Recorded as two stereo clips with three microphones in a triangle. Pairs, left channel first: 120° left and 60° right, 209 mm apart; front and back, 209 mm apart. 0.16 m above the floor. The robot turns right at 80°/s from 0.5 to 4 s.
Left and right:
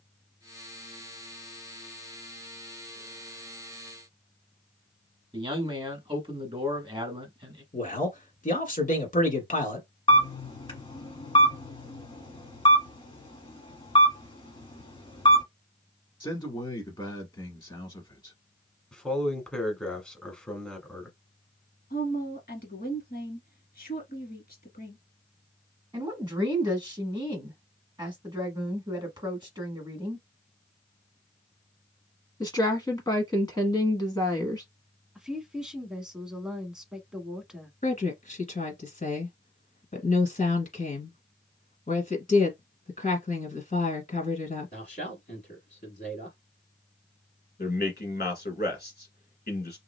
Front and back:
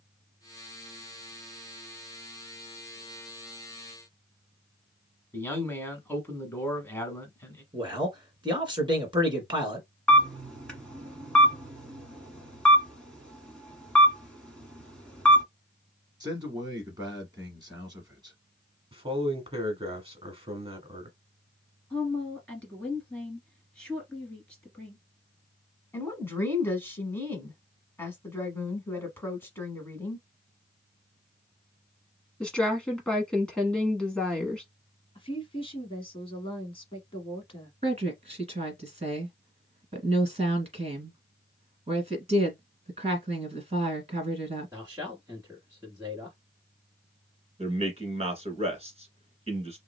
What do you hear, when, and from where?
5.3 s a man speaking: 65° right, 1.2 m
7.7 s a man speaking: 125° left, 1.4 m
10.1 s a camera shutter: 80° left, 1.5 m
16.2 s a man speaking: 145° left, 1.0 m
18.9 s a man speaking: 160° right, 1.1 m
21.9 s a woman speaking: 85° left, 2.0 m
25.9 s a woman speaking: 60° right, 1.2 m
32.4 s a woman speaking: 80° left, 1.1 m
35.1 s a woman speaking: 25° left, 1.1 m
37.8 s a woman speaking: 140° left, 1.7 m
44.7 s a man speaking: 110° left, 2 m
47.6 s a man speaking: 130° left, 1.6 m